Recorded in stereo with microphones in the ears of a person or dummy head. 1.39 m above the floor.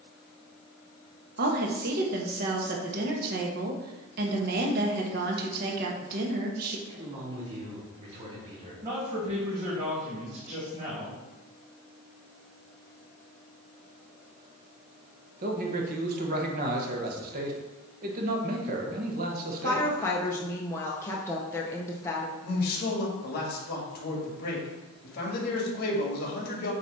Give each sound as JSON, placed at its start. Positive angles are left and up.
{"t": 1.4, "sound": "a woman speaking", "side_deg": -55, "distance_m": 1.2}
{"t": 6.9, "sound": "a man speaking", "side_deg": -40, "distance_m": 3.5}
{"t": 8.8, "sound": "a man speaking", "side_deg": -40, "distance_m": 2.5}
{"t": 15.4, "sound": "a man speaking", "side_deg": -50, "distance_m": 1.2}
{"t": 19.6, "sound": "a woman speaking", "side_deg": 15, "distance_m": 0.7}
{"t": 22.4, "sound": "a man speaking", "side_deg": 55, "distance_m": 2.0}